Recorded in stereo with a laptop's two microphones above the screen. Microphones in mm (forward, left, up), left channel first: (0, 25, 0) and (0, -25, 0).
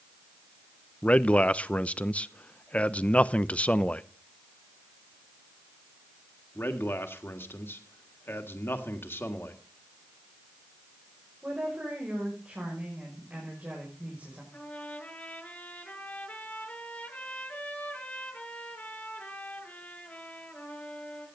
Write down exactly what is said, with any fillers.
Red glass, for instance, adds nothing to sunlight. Red glass, for instance, adds nothing to sunlight. Whatever your charming and energetic nieces are.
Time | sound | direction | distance
1.0 | a man speaking | 25° left (ahead or behind) | 0.7 m
6.5 | a man speaking | 55° left (ahead or behind) | 1.7 m
11.4 | a woman speaking | 35° right (ahead or behind) | 5.5 m
14.5 | a trumpet | 30° left (ahead or behind) | 8 m